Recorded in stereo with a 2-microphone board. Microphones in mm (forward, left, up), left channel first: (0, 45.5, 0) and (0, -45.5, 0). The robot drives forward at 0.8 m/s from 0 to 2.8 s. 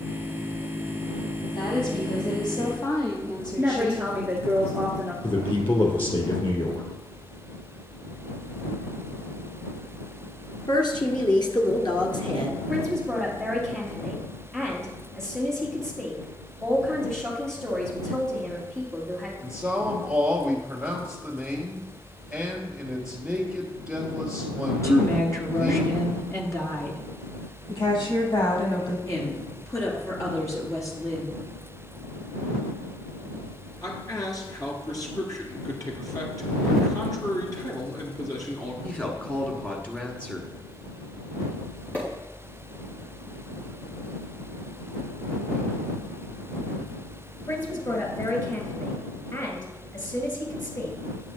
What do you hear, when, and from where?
1.6 s a woman speaking: 60° left (ahead or behind), 4 m; by 4.0 s 50° left (ahead or behind), 4.5 m
3.6 s a woman speaking: 20° right (ahead or behind), 1.7 m
5.2 s a man speaking: 65° left (ahead or behind), 3 m
10.7 s a woman speaking: 50° left (ahead or behind), 1.8 m
12.7 s a man speaking: 5° left (ahead or behind), 3 m
19.4 s a man speaking: 10° right (ahead or behind), 2.5 m
24.8 s a woman speaking: 35° left (ahead or behind), 1.6 m
27.7 s a woman speaking: 70° left (ahead or behind), 4 m
29.1 s a woman speaking: 35° left (ahead or behind), 2.5 m
33.8 s a man speaking: 40° left (ahead or behind), 1.6 m
38.8 s a woman speaking: 15° left (ahead or behind), 1.4 m
41.9 s a pop: 20° left (ahead or behind), 4 m
47.5 s a man speaking: 45° left (ahead or behind), 1.7 m